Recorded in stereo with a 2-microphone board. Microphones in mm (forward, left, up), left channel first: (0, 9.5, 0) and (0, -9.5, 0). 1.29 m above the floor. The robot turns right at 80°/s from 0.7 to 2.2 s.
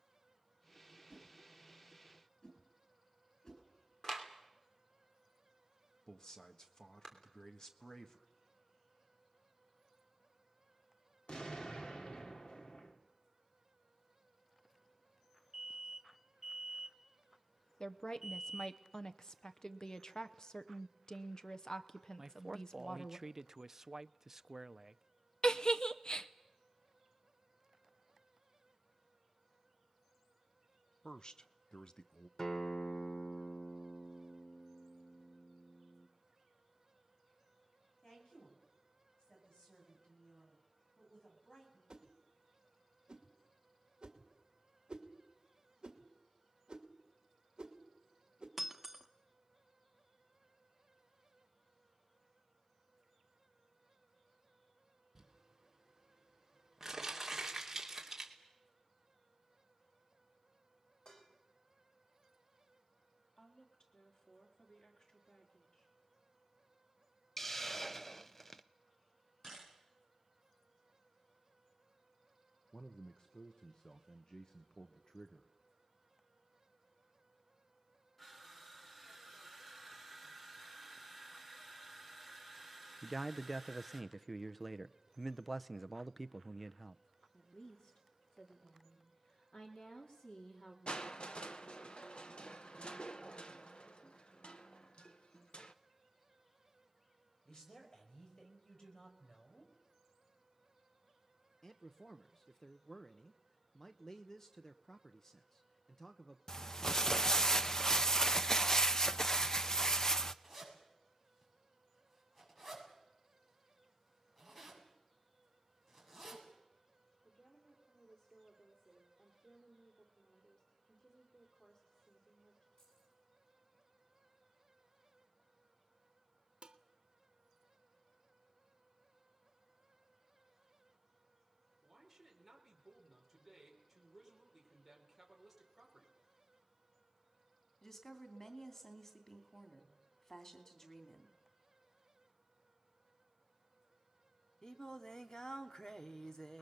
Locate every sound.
1.1 s a whoosh: 45° right (ahead or behind), 8.5 m; by 3.6 s 45° left (ahead or behind), 8.5 m
4.0 s a clap: 25° left (ahead or behind), 3 m
6.1 s a man speaking: 35° left (ahead or behind), 1.5 m
11.3 s an explosion: 80° left, 2.5 m
15.5 s an alarm: 30° right (ahead or behind), 1.9 m
17.8 s a woman speaking: 35° left (ahead or behind), 0.9 m
22.2 s a man speaking: 20° right (ahead or behind), 0.5 m
25.4 s a giggle: 45° left (ahead or behind), 0.7 m
31.0 s a man speaking: 50° left (ahead or behind), 0.7 m
32.4 s a guitar: 30° left (ahead or behind), 1.1 m
38.0 s a woman speaking: 55° left (ahead or behind), 9 m
41.9 s a whoosh: 55° right (ahead or behind), 2.5 m
48.6 s breaking glass: 5° right (ahead or behind), 0.9 m
55.1 s crumpling: 20° right (ahead or behind), 3 m
61.0 s dishes clattering: 60° left (ahead or behind), 3.5 m
63.4 s a woman speaking: 60° left (ahead or behind), 3.5 m
67.4 s a hiss: 15° left (ahead or behind), 0.6 m
69.4 s a camera shutter: 25° left (ahead or behind), 8.5 m
72.7 s a man speaking: 40° left (ahead or behind), 1.2 m
78.2 s crushing: 10° left (ahead or behind), 2 m
83.0 s a man speaking: centre (ahead or behind), 0.7 m
87.3 s a woman speaking: 85° left, 3.5 m
90.9 s crushing: 80° left, 0.9 m
97.5 s a man speaking: 45° left (ahead or behind), 5.5 m
101.6 s a man speaking: 25° left (ahead or behind), 0.9 m
106.5 s crumpling: 30° left (ahead or behind), 0.6 m
110.4 s a zipper: 10° left (ahead or behind), 7.5 m
117.2 s a woman speaking: 55° left (ahead or behind), 4 m
122.8 s keys jangling: 70° left (ahead or behind), 10 m
126.6 s dishes clattering: 70° right (ahead or behind), 1.0 m
131.8 s a man speaking: 5° right (ahead or behind), 4 m
137.8 s a woman speaking: 35° left (ahead or behind), 3 m
144.6 s singing: 40° left (ahead or behind), 1.1 m